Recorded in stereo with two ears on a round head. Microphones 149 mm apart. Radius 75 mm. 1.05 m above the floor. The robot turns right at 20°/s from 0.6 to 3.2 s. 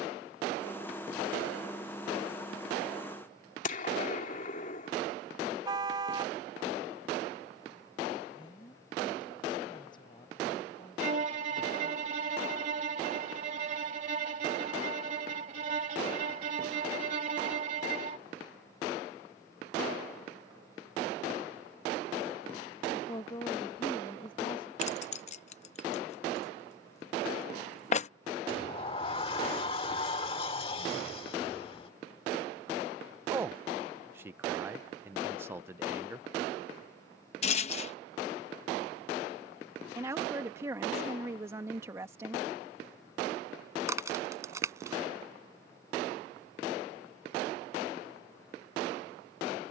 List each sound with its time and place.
3.6 s a gunshot: 50° left (ahead or behind)
5.7 s a car horn: 25° right (ahead or behind)
8.3 s a woman speaking: 30° left (ahead or behind)
11.0 s a violin: 45° right (ahead or behind)
22.9 s a woman speaking: 30° left (ahead or behind)
24.8 s keys jangling: 40° left (ahead or behind)
28.5 s a sliding door: 30° left (ahead or behind)
33.3 s a man speaking: 15° right (ahead or behind)
37.4 s a rattle: 40° left (ahead or behind)
40.0 s a woman speaking: 15° right (ahead or behind)
43.9 s a crack: 20° right (ahead or behind)